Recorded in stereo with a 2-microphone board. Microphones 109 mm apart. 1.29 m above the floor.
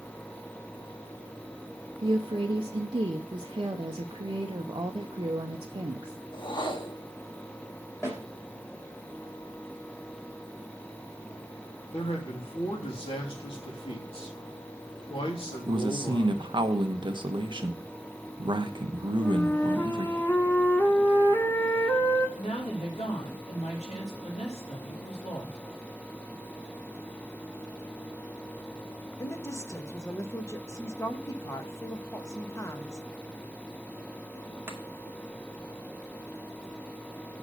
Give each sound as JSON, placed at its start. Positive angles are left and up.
{"t": 2.0, "sound": "a woman speaking", "side_deg": -45, "distance_m": 0.7}
{"t": 6.3, "sound": "a whoosh", "side_deg": 45, "distance_m": 1.0}
{"t": 8.0, "sound": "a snare drum", "side_deg": 25, "distance_m": 3.0}
{"t": 11.9, "sound": "a man speaking", "side_deg": 55, "distance_m": 3.0}
{"t": 15.7, "sound": "a man speaking", "side_deg": -45, "distance_m": 0.9}
{"t": 19.2, "sound": "a flute", "side_deg": 20, "distance_m": 1.3}
{"t": 22.4, "sound": "a woman speaking", "side_deg": 85, "distance_m": 3.0}
{"t": 29.2, "sound": "a woman speaking", "side_deg": 25, "distance_m": 1.1}
{"t": 34.7, "sound": "chopping", "side_deg": -20, "distance_m": 1.5}